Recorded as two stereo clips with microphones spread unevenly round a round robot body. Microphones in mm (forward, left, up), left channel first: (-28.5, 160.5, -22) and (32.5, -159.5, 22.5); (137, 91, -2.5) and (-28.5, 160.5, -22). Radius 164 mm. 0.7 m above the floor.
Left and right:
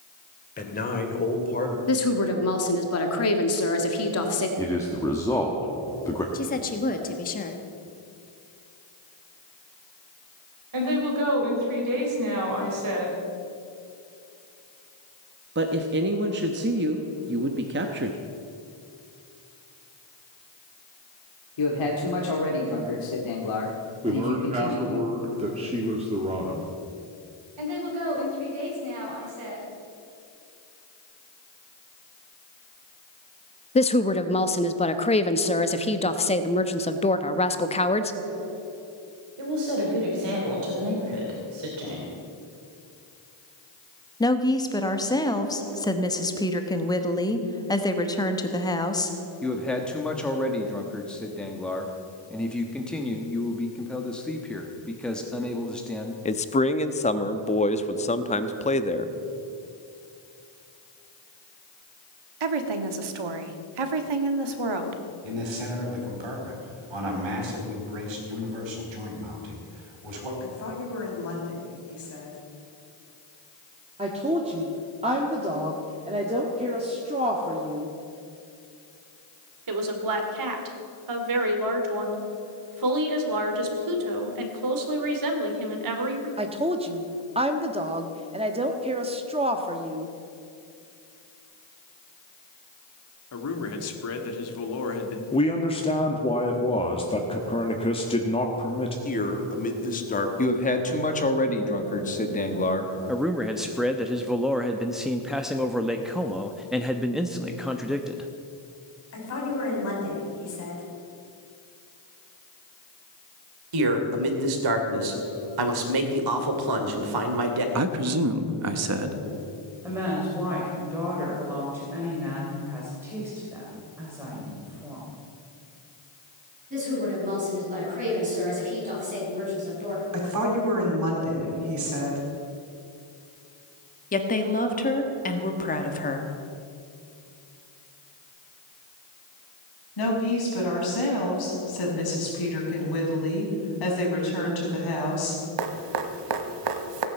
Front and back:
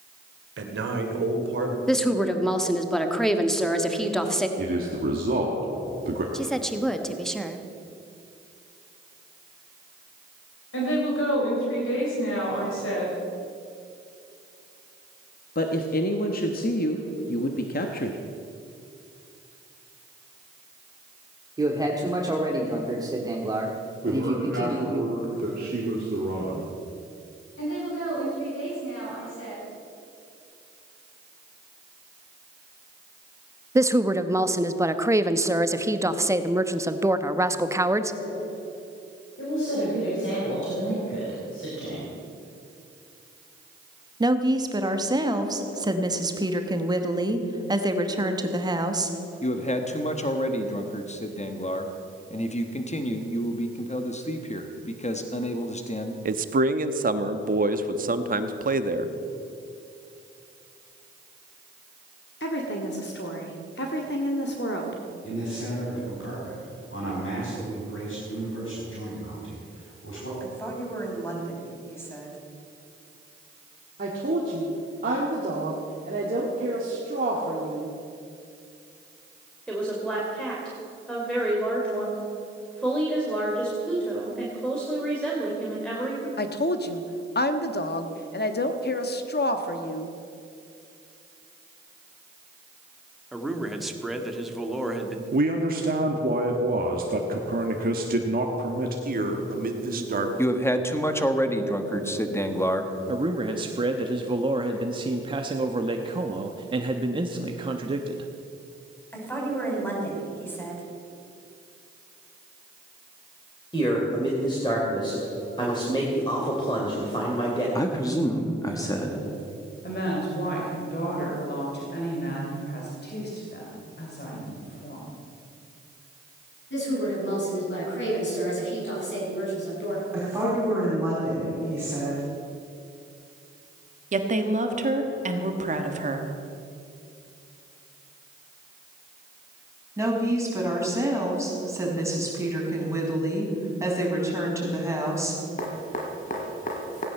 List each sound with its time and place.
0.6 s a man speaking: 165° left, 2 m
1.9 s a woman speaking: 70° left, 1.3 m
4.6 s a man speaking: 175° left, 1.0 m
6.3 s a woman speaking: 70° left, 1.1 m
10.7 s a woman speaking: 45° right, 4 m
15.6 s a woman speaking: 30° right, 0.8 m
21.6 s a man speaking: 90° left, 1.6 m
24.0 s a man speaking: 155° right, 1.3 m
27.6 s a woman speaking: 60° right, 4 m
33.8 s a woman speaking: 120° left, 0.6 m
39.4 s a woman speaking: 70° right, 3 m
44.2 s a woman speaking: 150° left, 0.9 m
49.4 s a man speaking: 20° left, 1.1 m
56.2 s a man speaking: 160° left, 0.7 m
62.4 s a woman speaking: 70° right, 1.4 m
65.2 s a man speaking: 75° right, 4 m
70.4 s a woman speaking: 55° left, 6 m
74.0 s a woman speaking: 155° right, 1.3 m
79.7 s a woman speaking: 110° right, 2 m
86.4 s a woman speaking: 5° right, 1.1 m
93.3 s a man speaking: 70° left, 1.8 m
95.3 s a man speaking: 165° left, 1.0 m
99.0 s a man speaking: 155° left, 1.7 m
100.4 s a man speaking: 55° left, 1.3 m
103.1 s a man speaking: straight behind, 0.6 m
109.1 s a woman speaking: 55° left, 6 m
113.7 s a man speaking: 100° right, 2.5 m
117.8 s a man speaking: 95° right, 0.9 m
119.8 s a woman speaking: 5° left, 3 m
126.7 s a woman speaking: 10° right, 7 m
130.1 s a woman speaking: 120° right, 4 m
134.1 s a woman speaking: 150° left, 1.5 m
140.0 s a woman speaking: 85° left, 5 m
145.6 s dripping: 80° right, 1.1 m